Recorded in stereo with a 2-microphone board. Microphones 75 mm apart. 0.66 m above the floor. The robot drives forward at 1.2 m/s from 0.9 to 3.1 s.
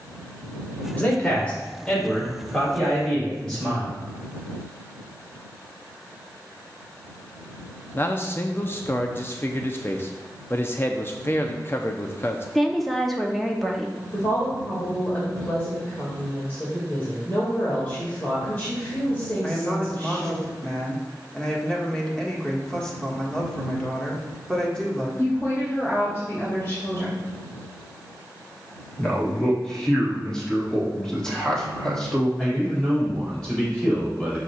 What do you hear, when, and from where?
0.9 s a man speaking: 25° left (ahead or behind), 1.9 m; by 3.9 s 10° left (ahead or behind), 4 m
7.9 s a man speaking: 30° left (ahead or behind), 0.5 m
12.6 s a woman speaking: centre (ahead or behind), 0.7 m
14.1 s a woman speaking: 30° left (ahead or behind), 1.9 m
19.4 s a woman speaking: 10° left (ahead or behind), 1.5 m
25.2 s a woman speaking: 35° left (ahead or behind), 2.5 m
29.0 s a man speaking: 10° left (ahead or behind), 1.5 m
32.4 s a man speaking: 10° left (ahead or behind), 3.5 m